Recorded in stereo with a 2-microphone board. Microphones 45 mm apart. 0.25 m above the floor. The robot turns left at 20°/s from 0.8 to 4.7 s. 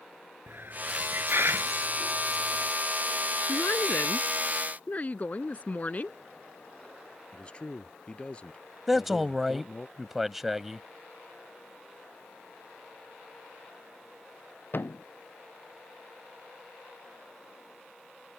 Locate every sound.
0.5 s a hiss: 55° right (ahead or behind); by 2.7 s 70° right (ahead or behind)
3.5 s a woman speaking: 55° left (ahead or behind); by 6.2 s 35° left (ahead or behind)
7.3 s a man speaking: 25° left (ahead or behind)
8.9 s a man speaking: 5° right (ahead or behind)
14.7 s a thud: 55° left (ahead or behind)